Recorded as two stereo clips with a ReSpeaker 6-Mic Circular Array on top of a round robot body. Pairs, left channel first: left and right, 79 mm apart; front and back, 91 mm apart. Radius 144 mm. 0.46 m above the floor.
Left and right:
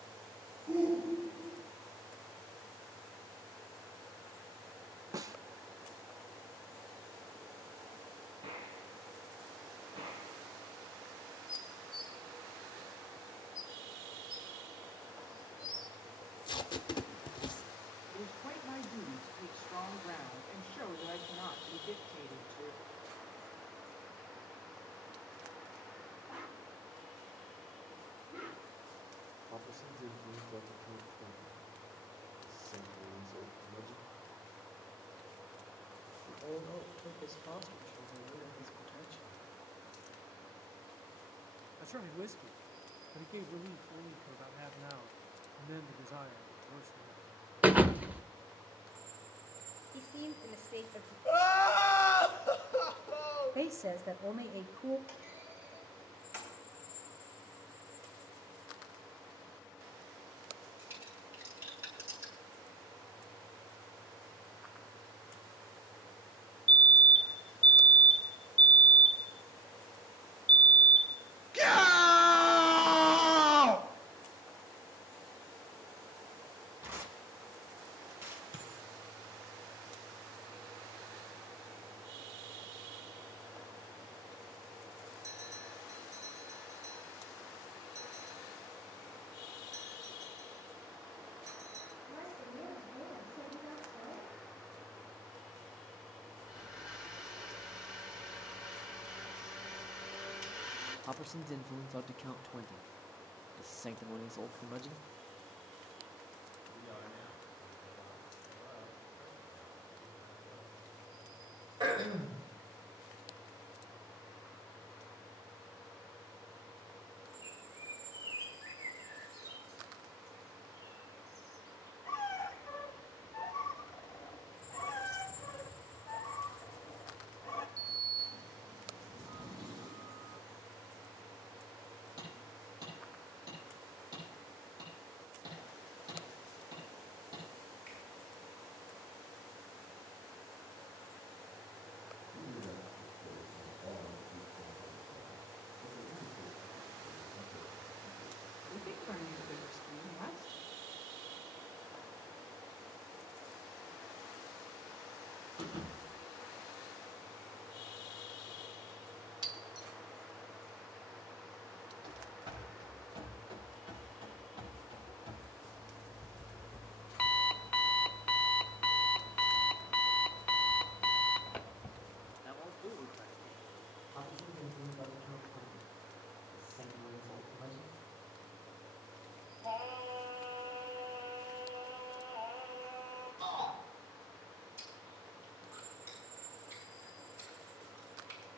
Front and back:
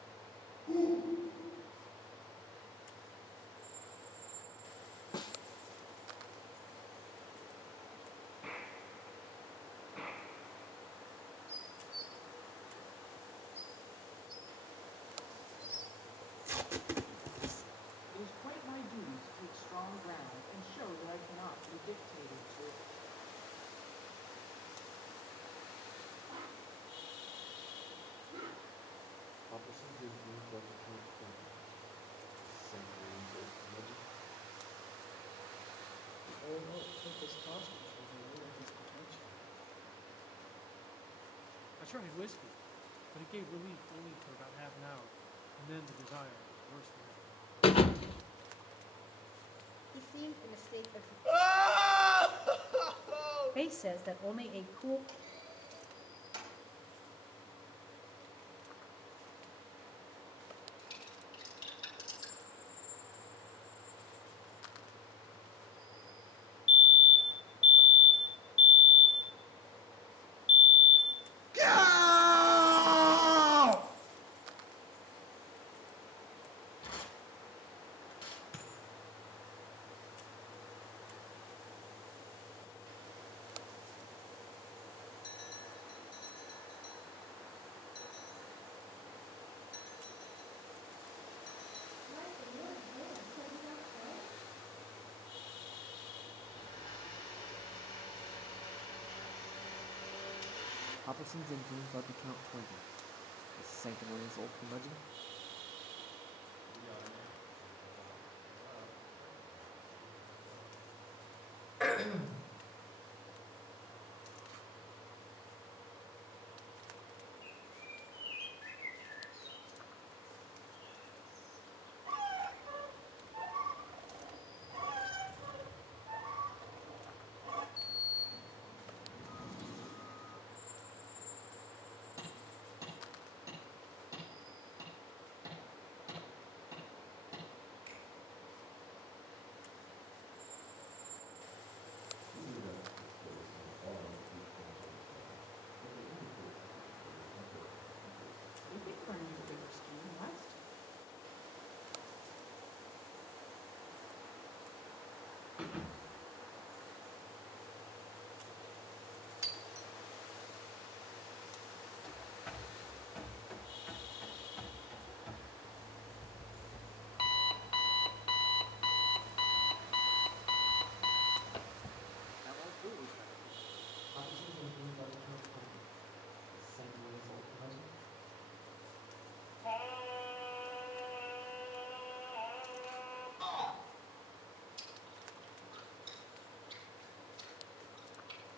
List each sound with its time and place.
0.7 s a shout: 20° right, 1.9 m
5.1 s a snare drum: 45° right, 0.6 m
8.4 s a gunshot: 90° right, 2.5 m
11.5 s dishes clattering: straight behind, 3.5 m
16.2 s tape being pulled: 115° left, 0.6 m
18.1 s a woman speaking: 20° left, 1.4 m
26.3 s a whoosh: 160° right, 1.6 m
29.5 s a man speaking: 55° right, 1.9 m
36.2 s a woman speaking: 10° left, 2.5 m
41.8 s a man speaking: 75° right, 0.8 m
47.6 s a thud: 20° right, 0.5 m
49.9 s a woman speaking: 40° right, 1.4 m
51.2 s crying: 110° left, 1.4 m
53.5 s a woman speaking: 85° right, 1.2 m
55.1 s a clunk: 150° right, 4 m
60.8 s a crack: 30° right, 4.5 m
66.7 s a fire alarm: 15° left, 4 m
71.5 s a scream: 170° right, 0.8 m
76.8 s tearing paper: 30° right, 2.5 m
78.5 s a dropped coin: 60° right, 1.8 m
85.2 s a bell: 40° right, 1.4 m
92.0 s a woman speaking: 150° right, 6 m
96.4 s a blender: 10° right, 4 m
101.1 s a man speaking: straight behind, 0.8 m
106.7 s a man speaking: 170° right, 3.5 m
111.8 s throat clearing: 90° right, 3 m
117.4 s a bird: 50° right, 5.5 m
122.0 s a squeak: 150° left, 0.8 m
127.8 s a sliding door: 50° right, 2.5 m
132.2 s hammering: 125° right, 9 m
137.9 s a finger snap: 160° right, 8 m
142.3 s a man speaking: 135° right, 9 m
148.6 s a woman speaking: 5° left, 2 m
155.6 s a thud: 105° right, 3 m
159.4 s breaking glass: 120° right, 0.9 m
162.0 s running footsteps: 80° right, 6.5 m; by 165.5 s 95° right, 8 m
165.6 s an alarm clock: 20° left, 1.3 m
172.4 s a man speaking: 155° left, 1.2 m
174.1 s a man speaking: 160° right, 4.5 m
179.6 s singing: 65° right, 6 m
183.4 s a shout: 90° right, 6.5 m
184.8 s chewing: 150° right, 5 m